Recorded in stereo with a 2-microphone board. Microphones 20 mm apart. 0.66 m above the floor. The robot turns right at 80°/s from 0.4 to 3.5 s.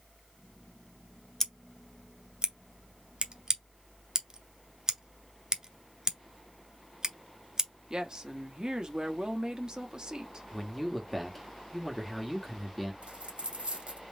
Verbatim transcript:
Yes, and here's where Will made himself a seat. When you look back, you wonder how you couldn't have been.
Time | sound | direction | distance
1.4 | scissors | 25° left (ahead or behind) | 0.8 m
7.9 | a woman speaking | 45° right (ahead or behind) | 1.1 m
10.5 | a man speaking | 5° right (ahead or behind) | 1.3 m
13.0 | a dropped coin | 70° right (ahead or behind) | 1.8 m